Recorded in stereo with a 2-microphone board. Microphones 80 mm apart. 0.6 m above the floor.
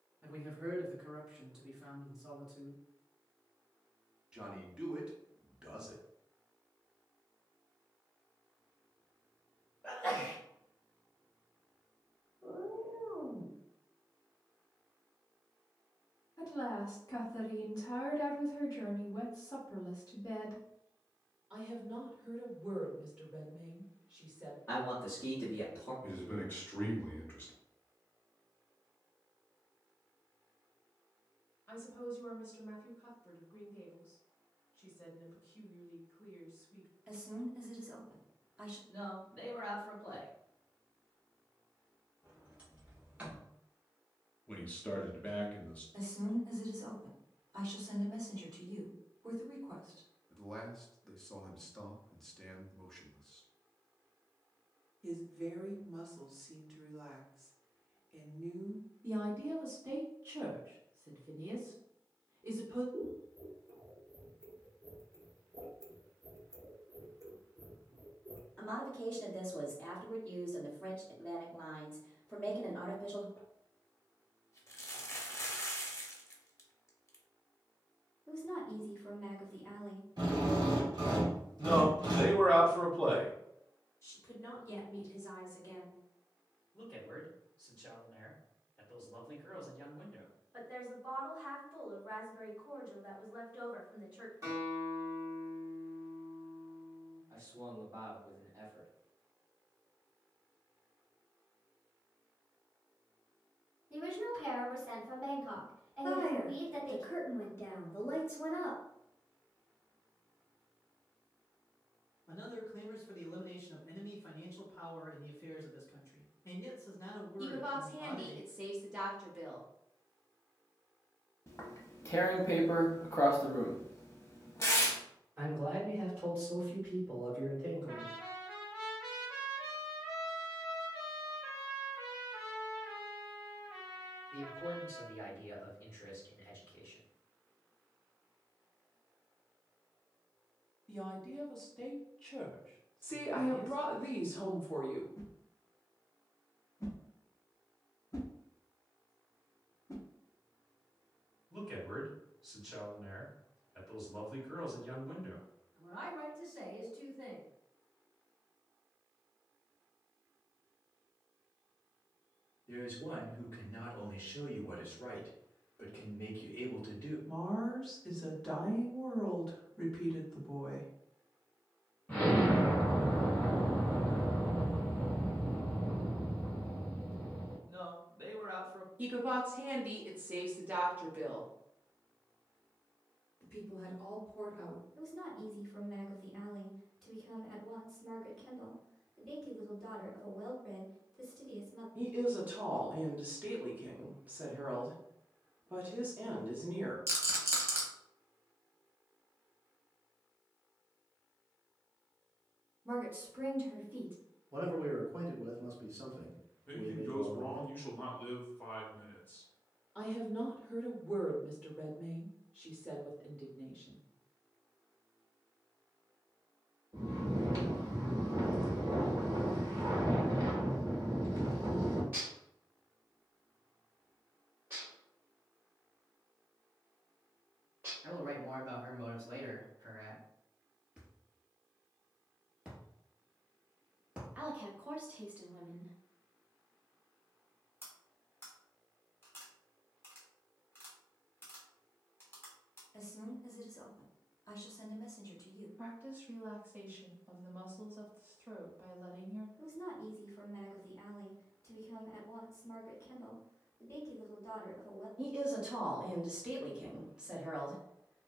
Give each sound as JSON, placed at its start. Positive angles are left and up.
{"t": 0.2, "sound": "a man speaking", "side_deg": -20, "distance_m": 0.7}
{"t": 4.3, "sound": "a man speaking", "side_deg": -10, "distance_m": 0.7}
{"t": 9.8, "sound": "a sneeze", "side_deg": 15, "distance_m": 1.2}
{"t": 12.4, "sound": "a cat meowing", "side_deg": -10, "distance_m": 0.7}
{"t": 16.4, "sound": "a woman speaking", "side_deg": 50, "distance_m": 1.2}
{"t": 21.5, "sound": "a woman speaking", "side_deg": -10, "distance_m": 1.6}
{"t": 24.7, "sound": "a man speaking", "side_deg": 30, "distance_m": 1.0}
{"t": 26.0, "sound": "a man speaking", "side_deg": 25, "distance_m": 0.9}
{"t": 31.7, "sound": "a woman speaking", "side_deg": 25, "distance_m": 1.1}
{"t": 37.1, "sound": "a woman speaking", "side_deg": -15, "distance_m": 0.8}
{"t": 38.9, "sound": "a man speaking", "side_deg": 15, "distance_m": 1.0}
{"t": 42.2, "sound": "a sliding door", "side_deg": -15, "distance_m": 0.9}
{"t": 44.5, "sound": "a man speaking", "side_deg": 15, "distance_m": 0.5}
{"t": 45.9, "sound": "a woman speaking", "side_deg": -50, "distance_m": 1.5}
{"t": 50.3, "sound": "a man speaking", "side_deg": 5, "distance_m": 0.6}
{"t": 55.0, "sound": "a woman speaking", "side_deg": -5, "distance_m": 0.6}
{"t": 59.0, "sound": "a woman speaking", "side_deg": -30, "distance_m": 0.8}
{"t": 62.9, "sound": "scissors", "side_deg": -45, "distance_m": 0.5}
{"t": 68.6, "sound": "a woman speaking", "side_deg": 15, "distance_m": 1.4}
{"t": 73.4, "sound": "crumpling", "side_deg": 35, "distance_m": 0.6}
{"t": 78.3, "sound": "a woman speaking", "side_deg": 15, "distance_m": 1.2}
{"t": 80.2, "sound": "a drill", "side_deg": -60, "distance_m": 1.3}
{"t": 81.6, "sound": "a man speaking", "side_deg": 10, "distance_m": 1.1}
{"t": 84.0, "sound": "a woman speaking", "side_deg": 35, "distance_m": 1.3}
{"t": 86.7, "sound": "a man speaking", "side_deg": 15, "distance_m": 1.3}
{"t": 90.5, "sound": "a woman speaking", "side_deg": -20, "distance_m": 1.7}
{"t": 94.4, "sound": "a guitar", "side_deg": -40, "distance_m": 1.5}
{"t": 97.3, "sound": "a man speaking", "side_deg": -35, "distance_m": 1.8}
{"t": 103.9, "sound": "a woman speaking", "side_deg": -15, "distance_m": 1.9}
{"t": 106.0, "sound": "a woman speaking", "side_deg": 30, "distance_m": 0.6}
{"t": 112.3, "sound": "a man speaking", "side_deg": 35, "distance_m": 1.3}
{"t": 117.4, "sound": "a woman speaking", "side_deg": -10, "distance_m": 0.6}
{"t": 121.5, "sound": "tearing paper", "side_deg": 40, "distance_m": 0.6}
{"t": 125.4, "sound": "a man speaking", "side_deg": -20, "distance_m": 1.5}
{"t": 127.9, "sound": "a trumpet", "side_deg": -10, "distance_m": 1.8}
{"t": 134.3, "sound": "a man speaking", "side_deg": 25, "distance_m": 1.5}
{"t": 140.9, "sound": "a woman speaking", "side_deg": 5, "distance_m": 1.0}
{"t": 143.0, "sound": "a woman speaking", "side_deg": 25, "distance_m": 0.6}
{"t": 145.2, "sound": "a whoosh", "side_deg": 40, "distance_m": 0.6}
{"t": 151.5, "sound": "a man speaking", "side_deg": -5, "distance_m": 1.9}
{"t": 155.8, "sound": "a woman speaking", "side_deg": 0, "distance_m": 1.8}
{"t": 162.7, "sound": "a man speaking", "side_deg": 25, "distance_m": 1.3}
{"t": 167.3, "sound": "a woman speaking", "side_deg": 10, "distance_m": 1.6}
{"t": 172.1, "sound": "an explosion", "side_deg": 20, "distance_m": 1.3}
{"t": 177.7, "sound": "a man speaking", "side_deg": -40, "distance_m": 1.0}
{"t": 179.0, "sound": "a woman speaking", "side_deg": -25, "distance_m": 0.6}
{"t": 183.4, "sound": "a woman speaking", "side_deg": 25, "distance_m": 0.7}
{"t": 184.9, "sound": "a woman speaking", "side_deg": 0, "distance_m": 1.6}
{"t": 191.9, "sound": "a woman speaking", "side_deg": -20, "distance_m": 0.7}
{"t": 197.1, "sound": "a rattle", "side_deg": -35, "distance_m": 0.7}
{"t": 202.8, "sound": "a woman speaking", "side_deg": -25, "distance_m": 0.9}
{"t": 204.5, "sound": "a man speaking", "side_deg": -40, "distance_m": 0.8}
{"t": 206.7, "sound": "a man speaking", "side_deg": 20, "distance_m": 0.8}
{"t": 209.9, "sound": "a woman speaking", "side_deg": 10, "distance_m": 0.8}
{"t": 216.9, "sound": "snoring", "side_deg": -45, "distance_m": 1.0}
{"t": 222.1, "sound": "dishes clattering", "side_deg": -25, "distance_m": 1.5}
{"t": 228.0, "sound": "a man speaking", "side_deg": -40, "distance_m": 1.8}
{"t": 231.0, "sound": "a thud", "side_deg": -10, "distance_m": 1.2}
{"t": 234.3, "sound": "a woman speaking", "side_deg": -20, "distance_m": 0.7}
{"t": 237.8, "sound": "cutlery clinking", "side_deg": 30, "distance_m": 0.8}
{"t": 242.9, "sound": "a woman speaking", "side_deg": 45, "distance_m": 0.7}
{"t": 245.8, "sound": "a woman speaking", "side_deg": -25, "distance_m": 0.7}
{"t": 249.6, "sound": "a woman speaking", "side_deg": 35, "distance_m": 1.0}
{"t": 255.2, "sound": "a woman speaking", "side_deg": -15, "distance_m": 0.8}